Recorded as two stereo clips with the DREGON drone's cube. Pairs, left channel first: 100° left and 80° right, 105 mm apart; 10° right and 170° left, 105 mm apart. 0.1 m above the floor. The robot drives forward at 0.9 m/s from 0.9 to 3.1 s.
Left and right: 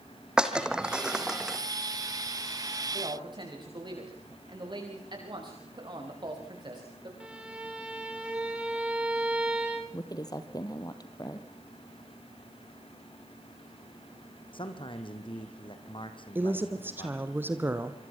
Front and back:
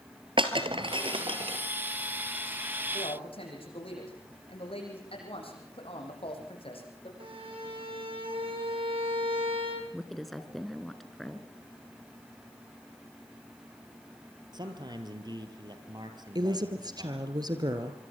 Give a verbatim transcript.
They all pretended to believe it, and the ladies at once put on the false princess. The Wicked as I've been, I want to pray. Sometimes, indeed, he left marks. Elizabeth's child was a girl.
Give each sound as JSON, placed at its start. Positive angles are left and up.
{"t": 0.4, "sound": "breaking glass", "azimuth_deg": -160, "distance_m": 2.0}
{"t": 2.9, "sound": "a man speaking", "azimuth_deg": -40, "distance_m": 8.0}
{"t": 7.2, "sound": "a violin", "azimuth_deg": -160, "distance_m": 3.5}
{"t": 9.9, "sound": "a woman speaking", "azimuth_deg": 80, "distance_m": 1.8}
{"t": 14.5, "sound": "a man speaking", "azimuth_deg": 125, "distance_m": 3.0}
{"t": 16.4, "sound": "a woman speaking", "azimuth_deg": -150, "distance_m": 2.5}